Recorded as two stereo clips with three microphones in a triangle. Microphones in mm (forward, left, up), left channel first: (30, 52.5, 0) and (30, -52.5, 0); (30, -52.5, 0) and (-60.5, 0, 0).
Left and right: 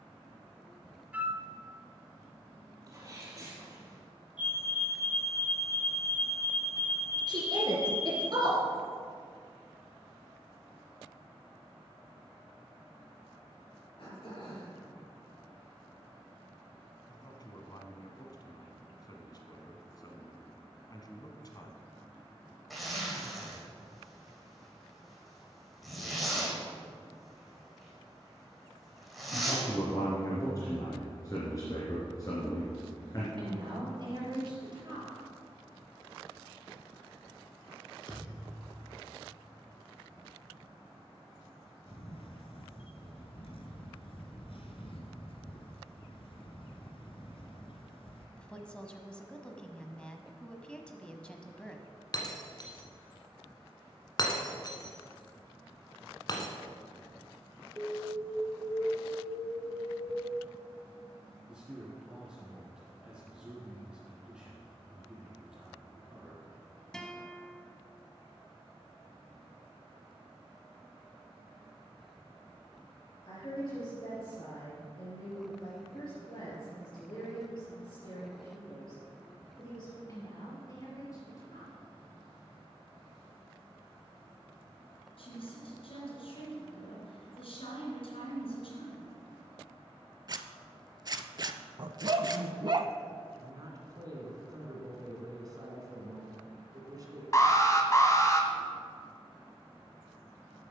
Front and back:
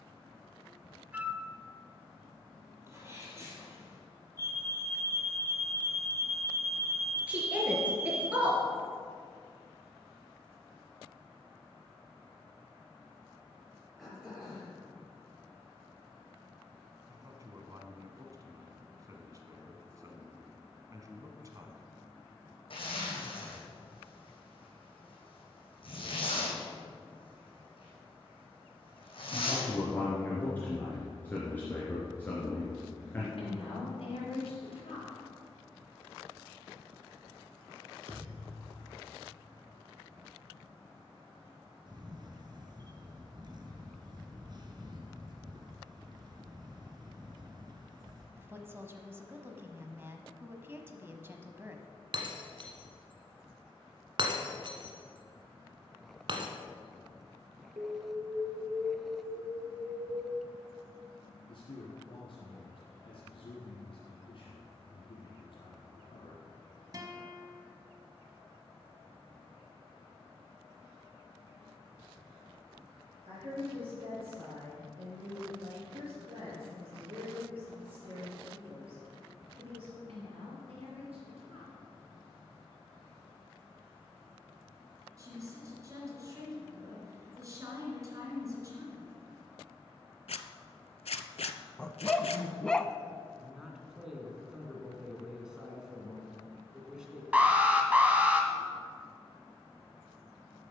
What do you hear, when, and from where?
1.1 s a flute: 150° right, 0.8 m
2.9 s a sneeze: 150° right, 5 m
4.4 s a fire alarm: 105° left, 3.5 m
7.3 s a woman speaking: 135° right, 3 m
14.0 s throat clearing: 65° left, 5 m
17.1 s a man speaking: 110° left, 1.4 m
22.7 s a zipper: straight ahead, 3.5 m
29.3 s a man speaking: 40° left, 2.5 m
33.4 s a woman speaking: 50° right, 4.5 m
38.1 s a thud: 130° left, 2.5 m
41.9 s a camera shutter: 110° left, 1.1 m
48.4 s a woman speaking: 150° left, 1.0 m
52.1 s breaking glass: 130° left, 1.4 m
57.8 s an alarm: 175° left, 2.5 m
61.5 s a man speaking: 10° right, 1.9 m
66.9 s a guitar: 170° left, 1.2 m
73.2 s a woman speaking: 125° left, 4 m
80.1 s a woman speaking: 145° left, 4.5 m
85.2 s a woman speaking: 95° left, 3 m
90.3 s a zipper: 40° right, 0.6 m
91.8 s a dog barking: 110° right, 0.5 m
93.4 s a man speaking: 130° right, 2.5 m
97.3 s an alarm: 90° left, 1.3 m